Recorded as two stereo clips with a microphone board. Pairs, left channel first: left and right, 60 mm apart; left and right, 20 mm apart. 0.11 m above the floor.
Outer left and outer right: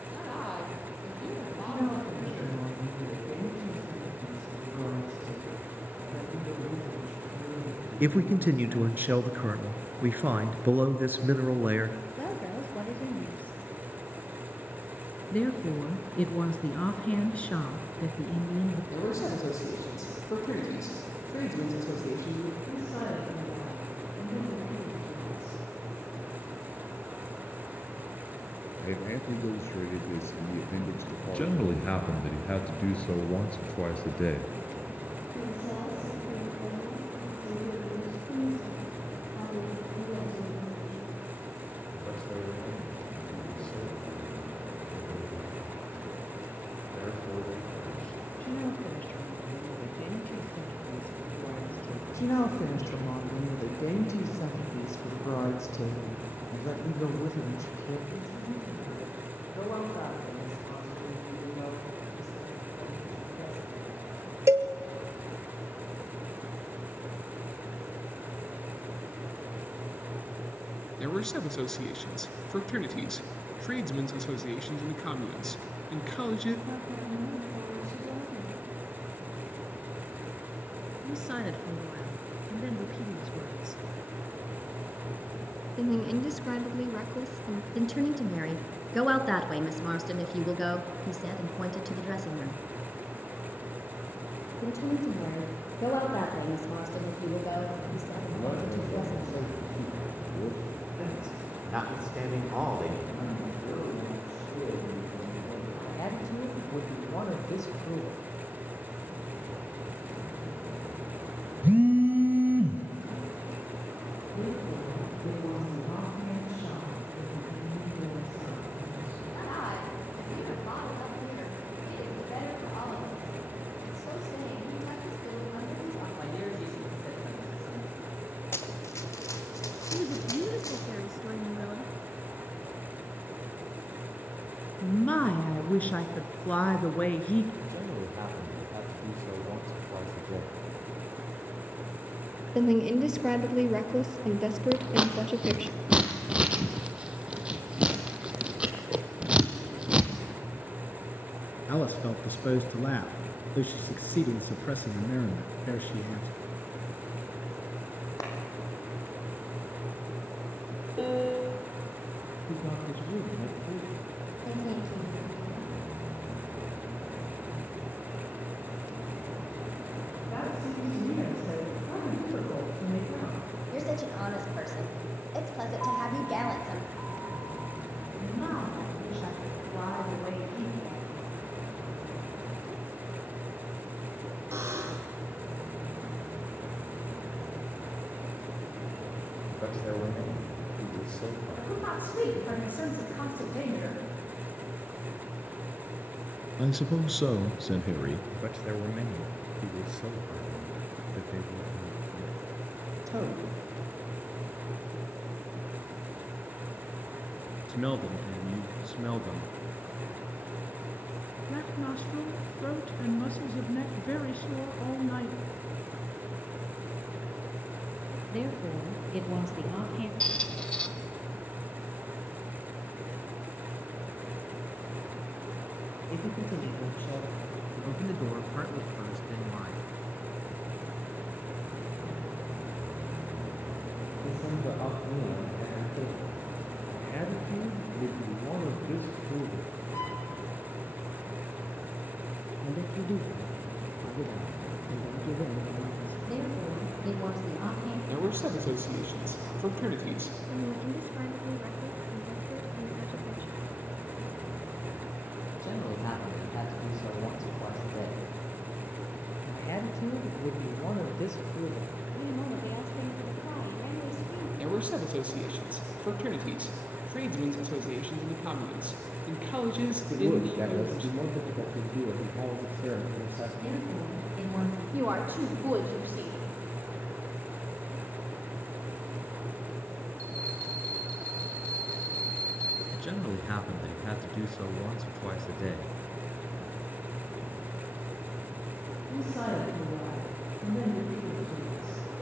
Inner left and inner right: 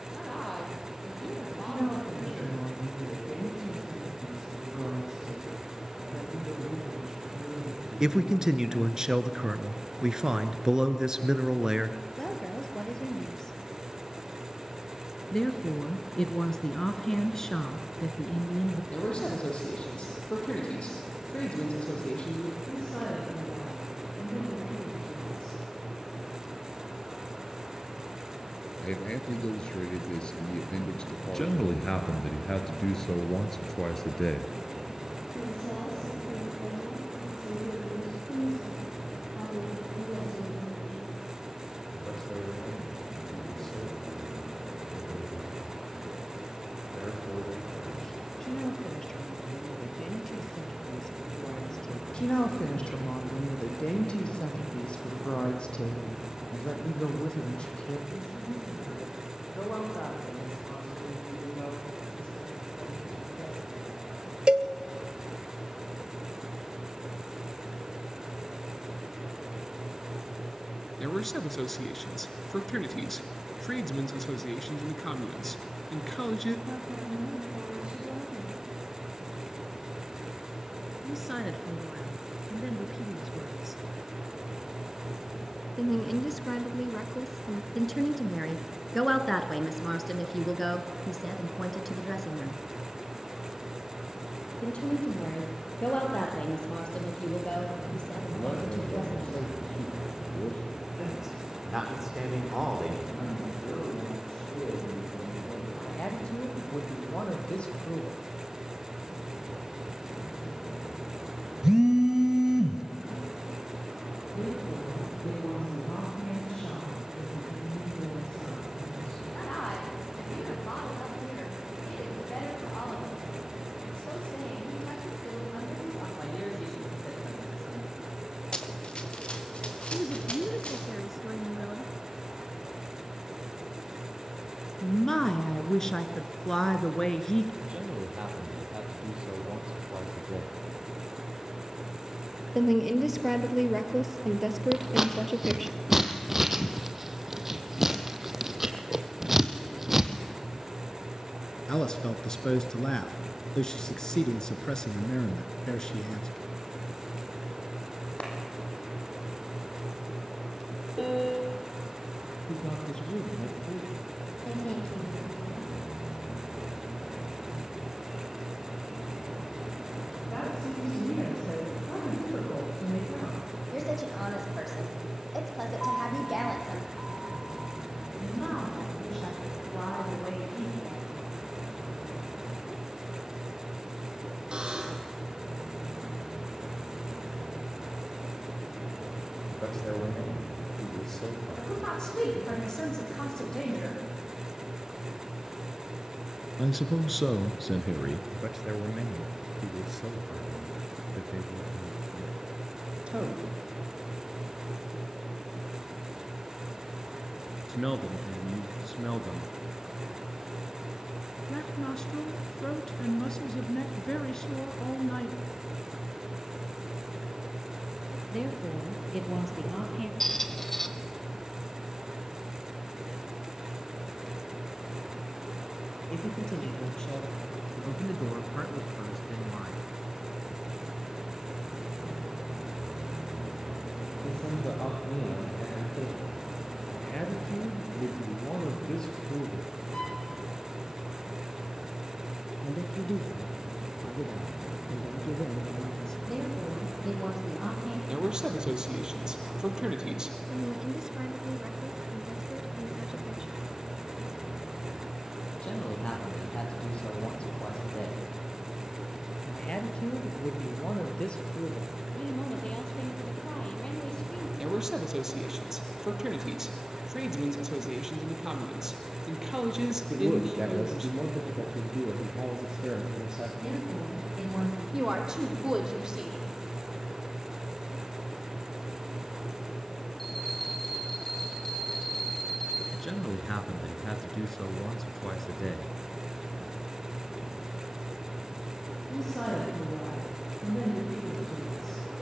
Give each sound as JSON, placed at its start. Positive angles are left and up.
{"t": 0.1, "sound": "a woman speaking", "side_deg": 5, "distance_m": 4.5}
{"t": 1.6, "sound": "a woman speaking", "side_deg": 5, "distance_m": 7.0}
{"t": 8.0, "sound": "a man speaking", "side_deg": -35, "distance_m": 1.4}
{"t": 12.2, "sound": "a woman speaking", "side_deg": 25, "distance_m": 2.5}
{"t": 15.3, "sound": "a woman speaking", "side_deg": 25, "distance_m": 1.3}
{"t": 18.9, "sound": "a man speaking", "side_deg": 65, "distance_m": 4.5}
{"t": 22.7, "sound": "a woman speaking", "side_deg": 55, "distance_m": 7.5}
{"t": 28.8, "sound": "a man speaking", "side_deg": 50, "distance_m": 1.7}
{"t": 31.2, "sound": "a man speaking", "side_deg": 20, "distance_m": 1.6}
{"t": 35.3, "sound": "a woman speaking", "side_deg": 40, "distance_m": 7.0}
{"t": 41.9, "sound": "a man speaking", "side_deg": 15, "distance_m": 5.0}
{"t": 48.4, "sound": "a woman speaking", "side_deg": 25, "distance_m": 3.0}
{"t": 52.1, "sound": "a woman speaking", "side_deg": 55, "distance_m": 4.0}
{"t": 58.1, "sound": "a woman speaking", "side_deg": 80, "distance_m": 7.5}
{"t": 64.5, "sound": "a cowbell", "side_deg": -55, "distance_m": 1.1}
{"t": 71.0, "sound": "a man speaking", "side_deg": 10, "distance_m": 1.3}
{"t": 76.7, "sound": "a woman speaking", "side_deg": -65, "distance_m": 4.5}
{"t": 81.0, "sound": "a woman speaking", "side_deg": -15, "distance_m": 1.6}
{"t": 85.8, "sound": "a woman speaking", "side_deg": 0, "distance_m": 1.1}
{"t": 87.8, "sound": "a woman speaking", "side_deg": 0, "distance_m": 1.8}
{"t": 94.6, "sound": "a woman speaking", "side_deg": 60, "distance_m": 3.5}
{"t": 98.3, "sound": "a man speaking", "side_deg": 65, "distance_m": 3.0}
{"t": 101.0, "sound": "a man speaking", "side_deg": -20, "distance_m": 5.5}
{"t": 103.0, "sound": "a man speaking", "side_deg": 70, "distance_m": 8.5}
{"t": 105.8, "sound": "a man speaking", "side_deg": 65, "distance_m": 4.0}
{"t": 111.6, "sound": "a phone buzzing", "side_deg": -35, "distance_m": 1.5}
{"t": 114.3, "sound": "a woman speaking", "side_deg": 65, "distance_m": 6.0}
{"t": 119.3, "sound": "a woman speaking", "side_deg": 75, "distance_m": 8.0}
{"t": 126.2, "sound": "a man speaking", "side_deg": 15, "distance_m": 8.5}
{"t": 128.5, "sound": "running footsteps", "side_deg": 45, "distance_m": 2.0}
{"t": 129.9, "sound": "a woman speaking", "side_deg": -5, "distance_m": 1.3}
{"t": 134.8, "sound": "a woman speaking", "side_deg": 25, "distance_m": 1.6}
{"t": 137.6, "sound": "a man speaking", "side_deg": -65, "distance_m": 3.5}
{"t": 142.6, "sound": "a woman speaking", "side_deg": -10, "distance_m": 2.0}
{"t": 144.7, "sound": "scissors", "side_deg": -20, "distance_m": 1.6}
{"t": 151.7, "sound": "a man speaking", "side_deg": 35, "distance_m": 1.2}
{"t": 158.2, "sound": "a clap", "side_deg": 75, "distance_m": 4.5}
{"t": 161.0, "sound": "a piano", "side_deg": -15, "distance_m": 4.0}
{"t": 162.5, "sound": "a woman speaking", "side_deg": 35, "distance_m": 2.5}
{"t": 164.4, "sound": "a woman speaking", "side_deg": 75, "distance_m": 5.5}
{"t": 170.3, "sound": "a woman speaking", "side_deg": 35, "distance_m": 9.0}
{"t": 173.7, "sound": "a woman speaking", "side_deg": -5, "distance_m": 5.0}
{"t": 175.8, "sound": "a piano", "side_deg": 20, "distance_m": 3.5}
{"t": 178.2, "sound": "a woman speaking", "side_deg": 25, "distance_m": 9.5}
{"t": 184.5, "sound": "a buzzer", "side_deg": -50, "distance_m": 3.5}
{"t": 189.5, "sound": "a man speaking", "side_deg": 20, "distance_m": 4.5}
{"t": 191.6, "sound": "a woman speaking", "side_deg": 35, "distance_m": 6.5}
{"t": 196.6, "sound": "a man speaking", "side_deg": -5, "distance_m": 1.3}
{"t": 198.3, "sound": "a man speaking", "side_deg": -15, "distance_m": 1.3}
{"t": 203.1, "sound": "a man speaking", "side_deg": -75, "distance_m": 4.0}
{"t": 207.7, "sound": "a man speaking", "side_deg": -15, "distance_m": 1.5}
{"t": 211.5, "sound": "a woman speaking", "side_deg": 25, "distance_m": 1.5}
{"t": 218.3, "sound": "a woman speaking", "side_deg": -10, "distance_m": 2.5}
{"t": 220.2, "sound": "a squeak", "side_deg": 15, "distance_m": 1.4}
{"t": 226.1, "sound": "a man speaking", "side_deg": 35, "distance_m": 3.5}
{"t": 227.8, "sound": "a man speaking", "side_deg": 0, "distance_m": 1.4}
{"t": 234.2, "sound": "a man speaking", "side_deg": 50, "distance_m": 4.5}
{"t": 236.9, "sound": "a man speaking", "side_deg": 35, "distance_m": 2.5}
{"t": 239.9, "sound": "a violin", "side_deg": 55, "distance_m": 4.5}
{"t": 242.6, "sound": "a man speaking", "side_deg": 30, "distance_m": 1.6}
{"t": 246.3, "sound": "a woman speaking", "side_deg": -5, "distance_m": 5.0}
{"t": 248.1, "sound": "a man speaking", "side_deg": -40, "distance_m": 3.0}
{"t": 250.5, "sound": "a woman speaking", "side_deg": -35, "distance_m": 1.7}
{"t": 255.5, "sound": "a man speaking", "side_deg": 65, "distance_m": 4.5}
{"t": 259.4, "sound": "a man speaking", "side_deg": 60, "distance_m": 2.5}
{"t": 262.1, "sound": "a woman speaking", "side_deg": 50, "distance_m": 3.5}
{"t": 264.6, "sound": "a man speaking", "side_deg": -25, "distance_m": 3.0}
{"t": 270.1, "sound": "a man speaking", "side_deg": -35, "distance_m": 2.5}
{"t": 273.6, "sound": "a woman speaking", "side_deg": -15, "distance_m": 9.0}
{"t": 274.9, "sound": "a woman speaking", "side_deg": -35, "distance_m": 4.5}
{"t": 280.2, "sound": "a bell", "side_deg": 30, "distance_m": 10.0}
{"t": 282.9, "sound": "a man speaking", "side_deg": 10, "distance_m": 1.5}
{"t": 289.1, "sound": "a woman speaking", "side_deg": 15, "distance_m": 7.0}